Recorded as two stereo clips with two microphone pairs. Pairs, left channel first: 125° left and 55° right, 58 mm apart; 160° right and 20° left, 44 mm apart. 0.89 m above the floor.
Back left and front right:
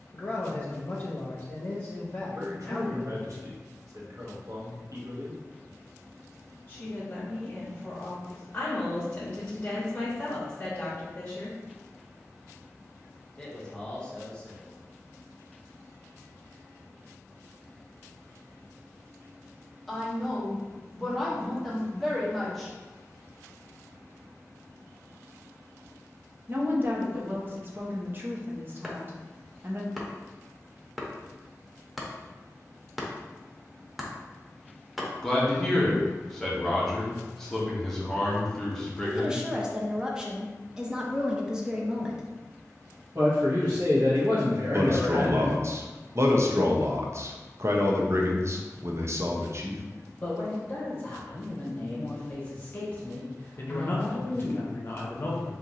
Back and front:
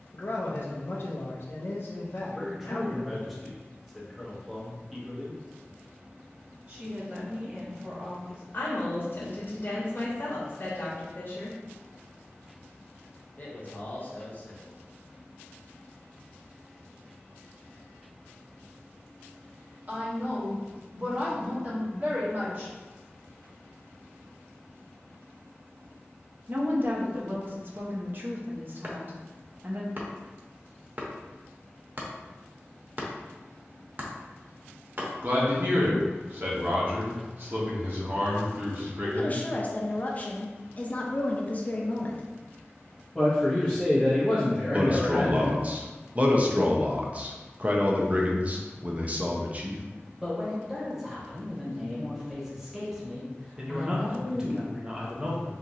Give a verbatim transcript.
The crowd has been much enlarged, and is, in fact, Very true, Your Majesty, said Colonel Plum eagerly. She had let me in for office. I'm almost tempted to dance myself, said Doctor Fisher. It was all so simple. I know, but I want them very much. No one doubted that Wilkes had spoken the truth in this account, and then Glad to hear it, said Roger, slipping his arm through Spriggan's. You assure us that an eruption is not brewing at this very moment. But for you to say that he wasn't there... Let us draw lots. Let us draw lots, cried all the brigands when they saw the chief. But when it does happen, and a name or face escapes me... Then you are not going to let me rely on the notebook.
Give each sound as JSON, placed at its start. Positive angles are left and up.
{"t": 0.1, "sound": "a man speaking", "azimuth_deg": 175, "distance_m": 0.7}
{"t": 2.3, "sound": "a man speaking", "azimuth_deg": -70, "distance_m": 0.9}
{"t": 6.7, "sound": "a woman speaking", "azimuth_deg": 65, "distance_m": 1.5}
{"t": 8.5, "sound": "a woman speaking", "azimuth_deg": -165, "distance_m": 0.8}
{"t": 13.4, "sound": "a man speaking", "azimuth_deg": -160, "distance_m": 0.9}
{"t": 19.9, "sound": "a woman speaking", "azimuth_deg": 35, "distance_m": 1.1}
{"t": 26.5, "sound": "a woman speaking", "azimuth_deg": -10, "distance_m": 0.7}
{"t": 28.8, "sound": "chopping", "azimuth_deg": 35, "distance_m": 0.6}
{"t": 35.2, "sound": "a man speaking", "azimuth_deg": 45, "distance_m": 1.0}
{"t": 39.0, "sound": "a woman speaking", "azimuth_deg": -120, "distance_m": 0.5}
{"t": 43.1, "sound": "a man speaking", "azimuth_deg": -65, "distance_m": 0.9}
{"t": 44.7, "sound": "a man speaking", "azimuth_deg": -30, "distance_m": 0.5}
{"t": 50.2, "sound": "a man speaking", "azimuth_deg": 90, "distance_m": 1.1}
{"t": 53.6, "sound": "a man speaking", "azimuth_deg": 85, "distance_m": 0.8}